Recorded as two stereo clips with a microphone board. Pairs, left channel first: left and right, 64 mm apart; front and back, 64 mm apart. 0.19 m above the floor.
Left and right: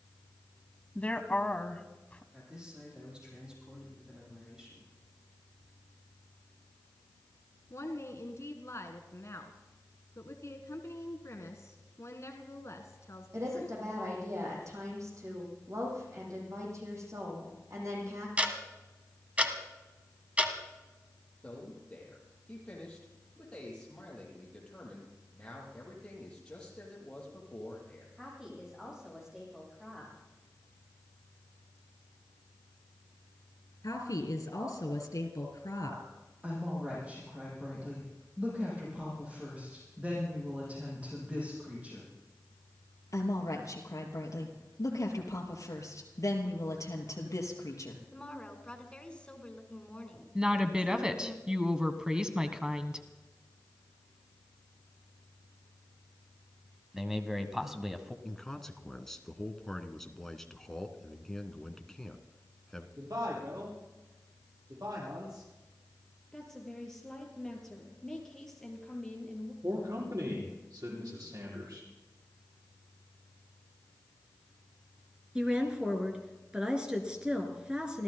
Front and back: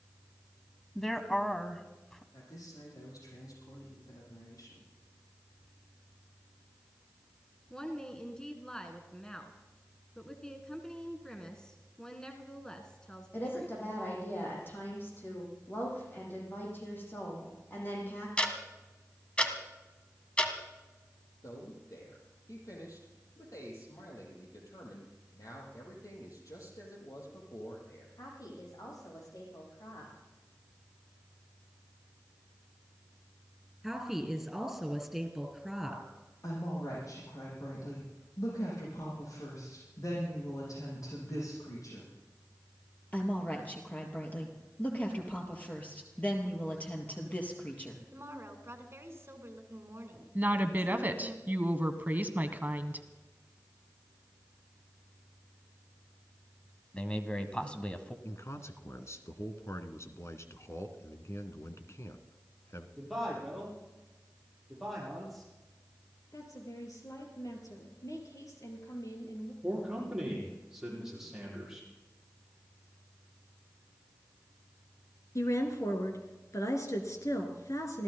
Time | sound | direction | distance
0.9 | a woman speaking | 75° left | 1.3 m
2.3 | a man speaking | 10° right | 8 m
7.7 | a woman speaking | 75° left | 1.8 m
13.3 | a woman speaking | 55° right | 8.5 m
18.4 | ticking | 50° right | 1.5 m
21.4 | a man speaking | 20° left | 6.5 m
28.2 | a woman speaking | 5° right | 8.5 m
33.8 | a woman speaking | 90° left | 3.5 m
36.4 | a woman speaking | 20° right | 7 m
43.1 | a woman speaking | 65° left | 4 m
48.1 | a woman speaking | 160° left | 2 m
50.4 | a woman speaking | 155° right | 1.3 m
56.9 | a man speaking | 15° right | 1.3 m
58.2 | a man speaking | 10° left | 1.6 m
63.0 | a man speaking | 90° right | 7.5 m
66.3 | a woman speaking | 10° left | 5 m
69.6 | a man speaking | 100° right | 8 m
75.3 | a woman speaking | 15° right | 2.5 m